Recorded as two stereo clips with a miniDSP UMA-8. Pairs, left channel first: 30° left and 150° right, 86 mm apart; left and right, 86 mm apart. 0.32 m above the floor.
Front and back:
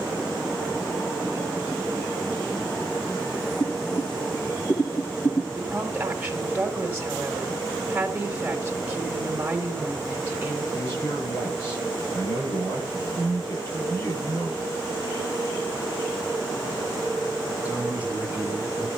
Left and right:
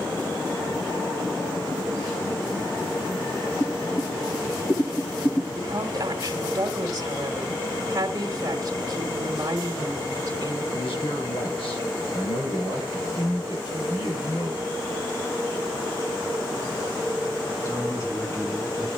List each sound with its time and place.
3.6 s boiling: 55° left, 9 m
5.6 s a woman speaking: 90° right, 1.5 m
10.7 s a man speaking: 90° left, 9.5 m
17.6 s a man speaking: 140° left, 3 m